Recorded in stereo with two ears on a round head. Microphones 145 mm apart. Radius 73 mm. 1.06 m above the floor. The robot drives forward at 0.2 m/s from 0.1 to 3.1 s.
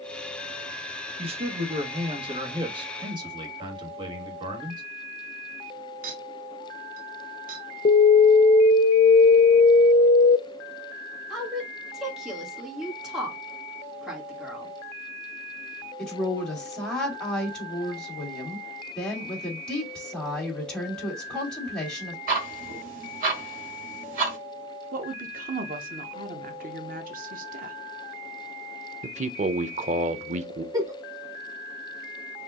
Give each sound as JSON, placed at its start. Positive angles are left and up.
{"t": 1.2, "sound": "a man speaking", "side_deg": -40, "distance_m": 1.3}
{"t": 6.0, "sound": "a clink", "side_deg": -60, "distance_m": 1.8}
{"t": 7.8, "sound": "an alarm", "side_deg": 45, "distance_m": 0.7}
{"t": 11.3, "sound": "a woman speaking", "side_deg": -5, "distance_m": 1.8}
{"t": 16.0, "sound": "a woman speaking", "side_deg": 5, "distance_m": 2.5}
{"t": 22.3, "sound": "ticking", "side_deg": -55, "distance_m": 1.6}
{"t": 24.9, "sound": "a woman speaking", "side_deg": -55, "distance_m": 0.9}
{"t": 29.0, "sound": "a man speaking", "side_deg": -45, "distance_m": 0.7}
{"t": 30.7, "sound": "a giggle", "side_deg": -20, "distance_m": 0.9}